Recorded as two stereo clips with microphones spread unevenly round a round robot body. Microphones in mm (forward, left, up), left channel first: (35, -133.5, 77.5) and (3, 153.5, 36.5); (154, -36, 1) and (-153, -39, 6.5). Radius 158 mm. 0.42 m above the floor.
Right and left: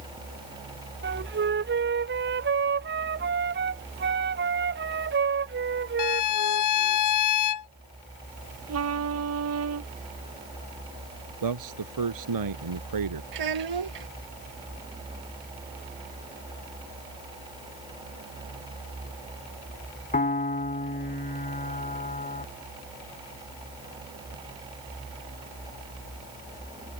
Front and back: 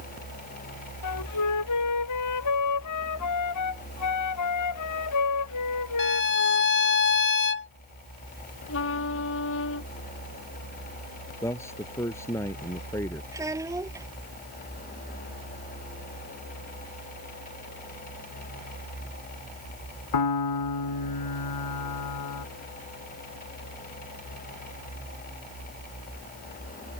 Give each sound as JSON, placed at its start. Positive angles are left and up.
{"t": 1.0, "sound": "a flute", "azimuth_deg": 40}
{"t": 6.0, "sound": "a violin", "azimuth_deg": -55}
{"t": 8.7, "sound": "a trumpet", "azimuth_deg": 55}
{"t": 11.4, "sound": "a man speaking", "azimuth_deg": 85}
{"t": 13.3, "sound": "a child speaking", "azimuth_deg": 100}
{"t": 20.1, "sound": "a piano", "azimuth_deg": -20}